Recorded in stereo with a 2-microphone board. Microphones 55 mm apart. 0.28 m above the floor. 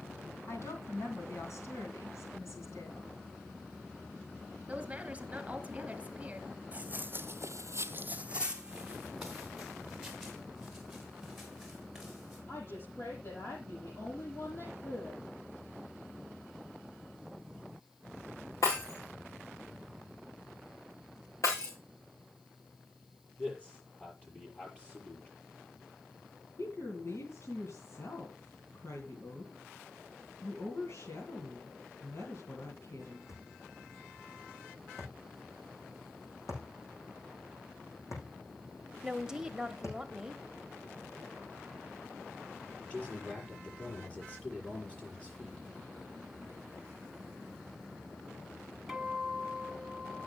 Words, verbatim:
I don't remember the austerities of Missus Dale. Those manners have not altogether disappeared. I just prayed that I'd be the only one that could. This had to be absolute. Keep your leaves to yourself, cried the oak. You overshadow me, and that is what I care. No, indeed, not if you want me. Jason grabbed up the gun as it skidded almost to his feet.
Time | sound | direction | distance
0.5 | a woman speaking | 60° left (ahead or behind) | 3 m
4.7 | a woman speaking | 25° right (ahead or behind) | 1.6 m
6.7 | running footsteps | 30° right (ahead or behind) | 1.2 m
12.5 | a woman speaking | 50° left (ahead or behind) | 6.5 m
18.6 | breaking glass | 80° left | 4 m
23.4 | a man speaking | 20° left (ahead or behind) | 6 m
26.6 | a woman speaking | 55° left (ahead or behind) | 3 m
33.3 | a thud | 65° left (ahead or behind) | 5.5 m
39.0 | a woman speaking | 15° right (ahead or behind) | 0.9 m
42.9 | a man speaking | 20° left (ahead or behind) | 6.5 m
48.9 | a guitar | 5° right (ahead or behind) | 1.6 m